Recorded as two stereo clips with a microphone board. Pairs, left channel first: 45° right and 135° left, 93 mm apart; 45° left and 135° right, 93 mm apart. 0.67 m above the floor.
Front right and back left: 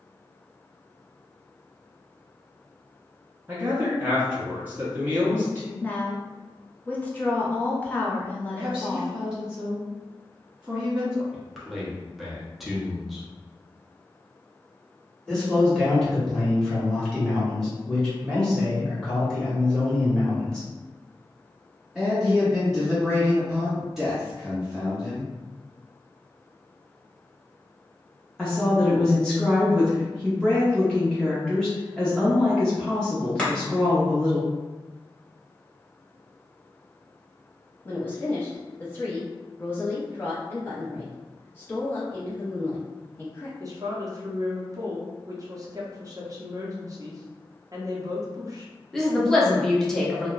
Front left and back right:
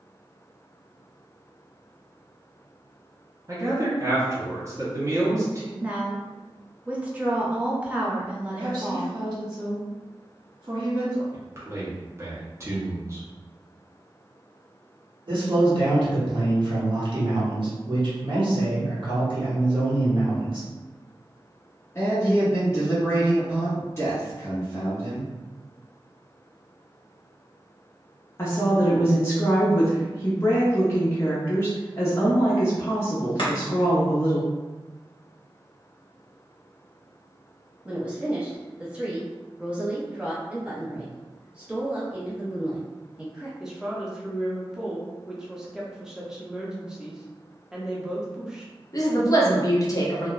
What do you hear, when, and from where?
3.5 s a man speaking: 165° right, 0.6 m
5.8 s a woman speaking: 85° right, 0.5 m
8.6 s a woman speaking: 145° right, 1.4 m
11.3 s a man speaking: 140° right, 0.7 m
15.3 s a man speaking: 130° right, 1.2 m
21.9 s a man speaking: 60° left, 1.2 m
28.4 s a woman speaking: 30° left, 0.6 m
33.4 s chopping: 30° left, 0.9 m
37.9 s a woman speaking: 75° right, 0.5 m
43.6 s a woman speaking: 145° left, 0.6 m
48.9 s a woman speaking: 40° left, 0.6 m